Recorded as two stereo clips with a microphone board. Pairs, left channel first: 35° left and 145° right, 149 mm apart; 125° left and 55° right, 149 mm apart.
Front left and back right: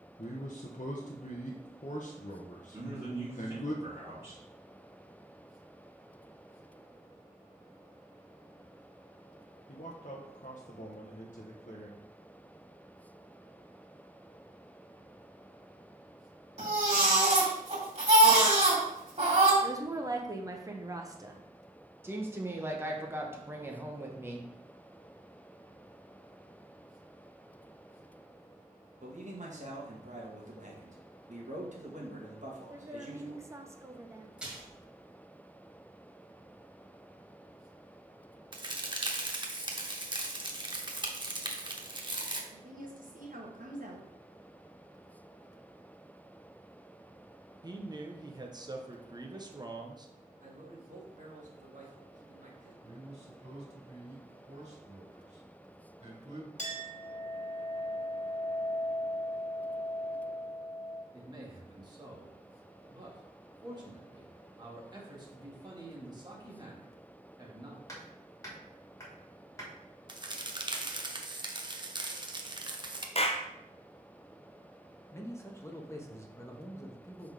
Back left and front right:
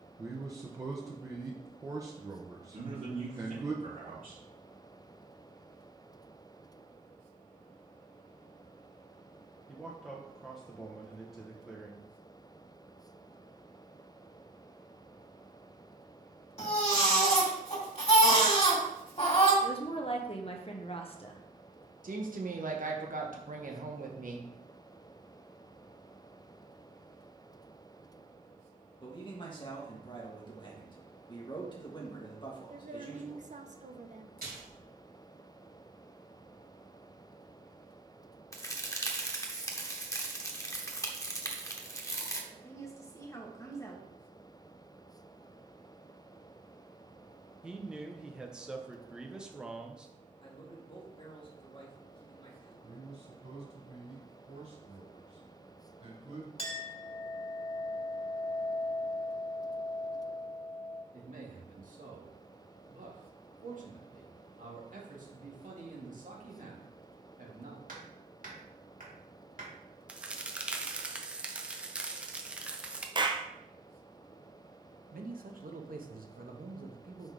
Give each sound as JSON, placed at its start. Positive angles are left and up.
{"t": 0.2, "sound": "a man speaking", "azimuth_deg": 10, "distance_m": 0.7}
{"t": 2.7, "sound": "a man speaking", "azimuth_deg": -75, "distance_m": 2.5}
{"t": 9.7, "sound": "a man speaking", "azimuth_deg": 30, "distance_m": 0.8}
{"t": 16.6, "sound": "a baby crying", "azimuth_deg": 170, "distance_m": 2.0}
{"t": 19.6, "sound": "a woman speaking", "azimuth_deg": 155, "distance_m": 0.9}
{"t": 22.0, "sound": "a woman speaking", "azimuth_deg": -70, "distance_m": 0.9}
{"t": 29.0, "sound": "a man speaking", "azimuth_deg": 180, "distance_m": 1.5}
{"t": 32.7, "sound": "a woman speaking", "azimuth_deg": -75, "distance_m": 0.7}
{"t": 34.4, "sound": "a splash", "azimuth_deg": -65, "distance_m": 2.5}
{"t": 38.5, "sound": "a crack", "azimuth_deg": 180, "distance_m": 0.8}
{"t": 42.5, "sound": "a woman speaking", "azimuth_deg": -165, "distance_m": 1.3}
{"t": 47.6, "sound": "a man speaking", "azimuth_deg": -135, "distance_m": 0.7}
{"t": 50.4, "sound": "a man speaking", "azimuth_deg": 180, "distance_m": 1.5}
{"t": 52.8, "sound": "a man speaking", "azimuth_deg": -100, "distance_m": 2.5}
{"t": 56.6, "sound": "a clink", "azimuth_deg": 70, "distance_m": 1.5}
{"t": 61.1, "sound": "a man speaking", "azimuth_deg": -85, "distance_m": 1.7}
{"t": 67.9, "sound": "hammering", "azimuth_deg": -35, "distance_m": 2.5}
{"t": 70.1, "sound": "a crack", "azimuth_deg": -130, "distance_m": 0.8}
{"t": 73.2, "sound": "a clap", "azimuth_deg": -5, "distance_m": 0.6}
{"t": 75.1, "sound": "a man speaking", "azimuth_deg": -40, "distance_m": 0.9}